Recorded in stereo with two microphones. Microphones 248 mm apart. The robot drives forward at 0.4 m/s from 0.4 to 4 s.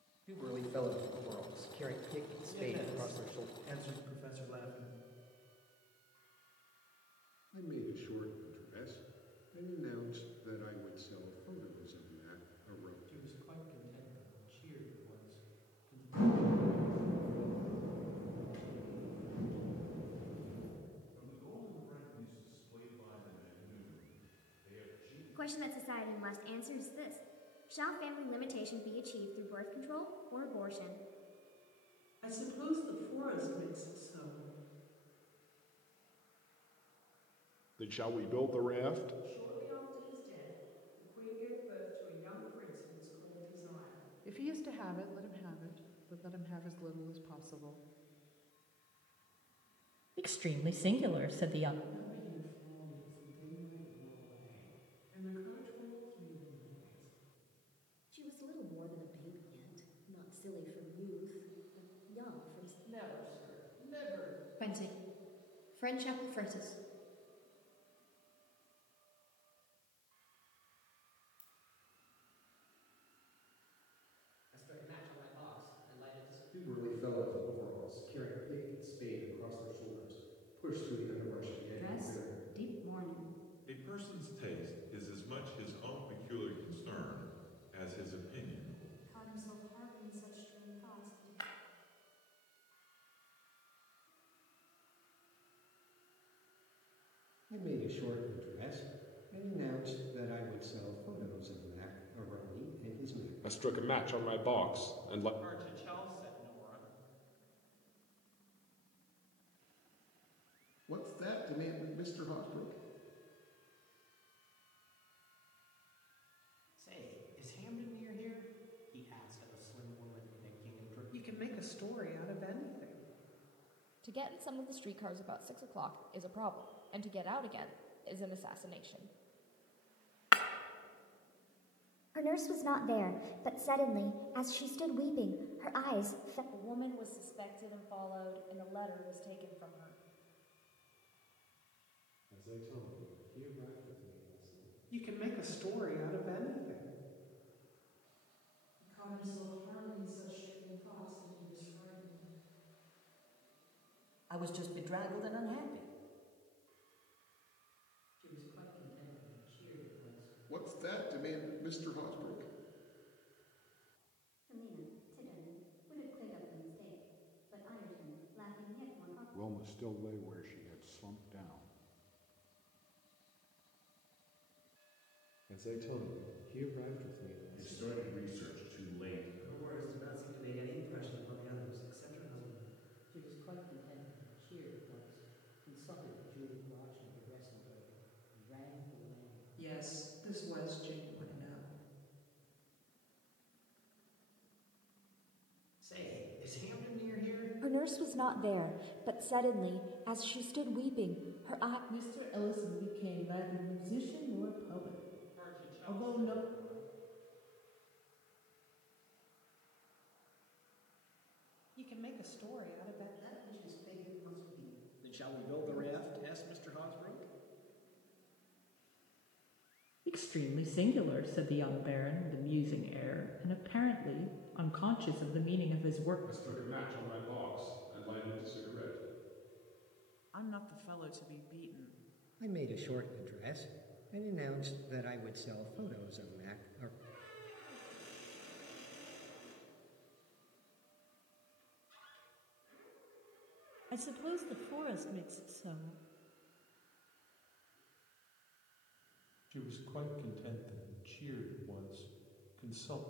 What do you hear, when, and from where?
0.3 s a man speaking: centre (ahead or behind), 1.7 m; by 3.5 s 5° right (ahead or behind), 0.7 m
2.5 s a man speaking: 10° right (ahead or behind), 1.7 m; by 4.9 s 5° right (ahead or behind), 2.5 m
7.5 s a man speaking: 80° left, 1.2 m
13.1 s a man speaking: 30° left (ahead or behind), 3 m
16.1 s a door slam: 55° left (ahead or behind), 5 m
21.1 s a man speaking: 40° left (ahead or behind), 3 m
25.3 s a woman speaking: 75° left (ahead or behind), 0.9 m
32.2 s a woman speaking: 85° left, 3 m
37.8 s a man speaking: 5° left (ahead or behind), 0.7 m
39.2 s a man speaking: 75° left (ahead or behind), 4.5 m
44.2 s a woman speaking: 5° right (ahead or behind), 0.9 m
50.2 s a woman speaking: 25° right (ahead or behind), 0.5 m
51.8 s a woman speaking: 70° left (ahead or behind), 4 m
58.1 s a woman speaking: 45° left (ahead or behind), 1.6 m
62.9 s a woman speaking: 5° right (ahead or behind), 3 m
64.6 s a woman speaking: 35° left (ahead or behind), 1.3 m
71.4 s a ringtone: 5° right (ahead or behind), 2.5 m
74.5 s a man speaking: 65° left (ahead or behind), 4 m
76.5 s a man speaking: 70° left (ahead or behind), 2.5 m
81.8 s a woman speaking: 65° left (ahead or behind), 1.8 m
83.7 s a man speaking: 60° left (ahead or behind), 2 m
89.0 s a woman speaking: 10° left (ahead or behind), 4 m
91.4 s breaking glass: 15° left (ahead or behind), 1.4 m
97.5 s a man speaking: 25° right (ahead or behind), 1.4 m
103.4 s a man speaking: 25° left (ahead or behind), 0.7 m
105.4 s a woman speaking: centre (ahead or behind), 2.5 m
110.9 s a man speaking: 80° left, 0.8 m
116.8 s a man speaking: 30° left (ahead or behind), 2 m
121.1 s a woman speaking: 40° left (ahead or behind), 1.3 m
124.0 s a woman speaking: 20° right (ahead or behind), 0.5 m
130.3 s breaking glass: 65° left (ahead or behind), 0.5 m
132.2 s a woman speaking: 15° left (ahead or behind), 0.7 m
136.5 s a woman speaking: 20° left (ahead or behind), 1.1 m
142.3 s a man speaking: 20° left (ahead or behind), 2.5 m
144.9 s a woman speaking: 30° left (ahead or behind), 2 m
148.8 s a woman speaking: 80° left, 3.5 m
154.3 s a man speaking: 20° right (ahead or behind), 1.5 m
158.2 s a man speaking: 70° left (ahead or behind), 4 m
160.5 s a man speaking: 45° left (ahead or behind), 1.6 m
164.5 s a woman speaking: 5° right (ahead or behind), 3 m
169.3 s a man speaking: centre (ahead or behind), 0.6 m
175.5 s a man speaking: 35° left (ahead or behind), 0.9 m
177.5 s a man speaking: 60° left (ahead or behind), 1.9 m
179.4 s a man speaking: 45° left (ahead or behind), 4 m
183.1 s a man speaking: 20° left (ahead or behind), 1.9 m
189.6 s a woman speaking: 55° left (ahead or behind), 3 m
195.8 s a man speaking: 80° left, 3 m
197.6 s a woman speaking: 20° right (ahead or behind), 0.6 m
201.9 s a woman speaking: 20° left (ahead or behind), 1.3 m
205.4 s a woman speaking: 60° left (ahead or behind), 5 m
211.8 s a woman speaking: 25° left (ahead or behind), 1.5 m
213.2 s a man speaking: 55° left (ahead or behind), 4.5 m
215.0 s a man speaking: 60° left (ahead or behind), 1.3 m
220.1 s a woman speaking: 60° left (ahead or behind), 0.5 m
226.3 s a man speaking: 20° right (ahead or behind), 2 m
230.3 s a woman speaking: 70° left (ahead or behind), 0.7 m
232.4 s a man speaking: 45° right (ahead or behind), 0.7 m
237.0 s a squeak: 70° left (ahead or behind), 3.5 m
243.9 s a woman speaking: 25° right (ahead or behind), 0.6 m
249.5 s a man speaking: 25° left (ahead or behind), 1.6 m